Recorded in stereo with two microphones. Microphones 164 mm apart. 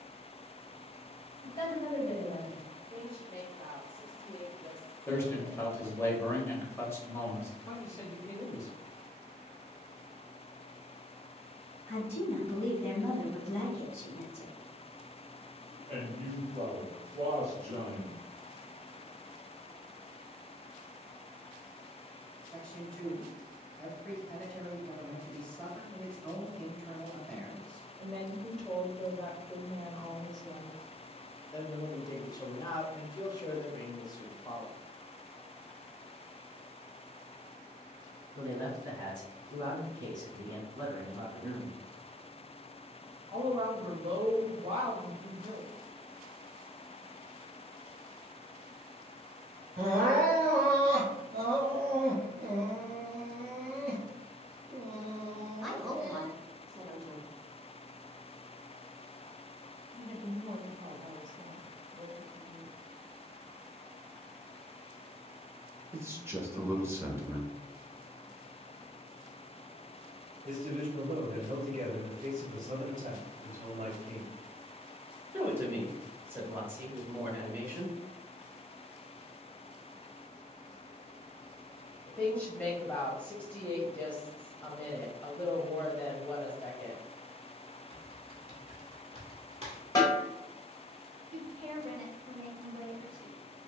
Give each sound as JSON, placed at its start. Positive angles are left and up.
{"t": 1.4, "sound": "a woman speaking", "side_deg": 30, "distance_m": 1.6}
{"t": 2.8, "sound": "a woman speaking", "side_deg": -10, "distance_m": 1.4}
{"t": 5.1, "sound": "a man speaking", "side_deg": 15, "distance_m": 1.0}
{"t": 7.6, "sound": "a man speaking", "side_deg": 20, "distance_m": 1.3}
{"t": 11.9, "sound": "a woman speaking", "side_deg": -10, "distance_m": 2.0}
{"t": 15.9, "sound": "a man speaking", "side_deg": -40, "distance_m": 1.2}
{"t": 22.5, "sound": "a man speaking", "side_deg": 5, "distance_m": 1.7}
{"t": 28.0, "sound": "a woman speaking", "side_deg": 5, "distance_m": 1.3}
{"t": 31.5, "sound": "a man speaking", "side_deg": 25, "distance_m": 0.9}
{"t": 38.4, "sound": "a man speaking", "side_deg": -20, "distance_m": 1.9}
{"t": 43.3, "sound": "a woman speaking", "side_deg": -35, "distance_m": 1.1}
{"t": 49.8, "sound": "crying", "side_deg": -65, "distance_m": 1.4}
{"t": 55.6, "sound": "a woman speaking", "side_deg": 0, "distance_m": 0.9}
{"t": 59.9, "sound": "a woman speaking", "side_deg": -50, "distance_m": 1.9}
{"t": 65.9, "sound": "a man speaking", "side_deg": -15, "distance_m": 0.8}
{"t": 70.5, "sound": "a man speaking", "side_deg": -50, "distance_m": 1.4}
{"t": 75.3, "sound": "a woman speaking", "side_deg": -15, "distance_m": 1.2}
{"t": 82.1, "sound": "a woman speaking", "side_deg": 10, "distance_m": 1.2}
{"t": 87.9, "sound": "typing on a keyboard", "side_deg": -40, "distance_m": 1.8}
{"t": 90.0, "sound": "a snare drum", "side_deg": 20, "distance_m": 1.7}
{"t": 91.3, "sound": "a woman speaking", "side_deg": -35, "distance_m": 1.6}